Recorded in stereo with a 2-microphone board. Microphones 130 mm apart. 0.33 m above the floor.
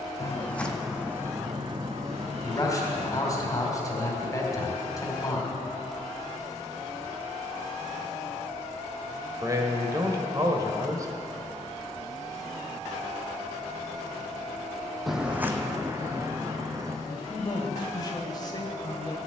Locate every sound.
0.2 s footsteps: 25° left (ahead or behind), 1.2 m; by 3.4 s 70° right (ahead or behind), 2.5 m
2.4 s a man speaking: 25° left (ahead or behind), 2.5 m
9.4 s a man speaking: 30° right (ahead or behind), 1.2 m
15.1 s footsteps: centre (ahead or behind), 0.6 m; by 16.9 s 25° right (ahead or behind), 2.5 m
17.1 s a man speaking: 30° left (ahead or behind), 1.6 m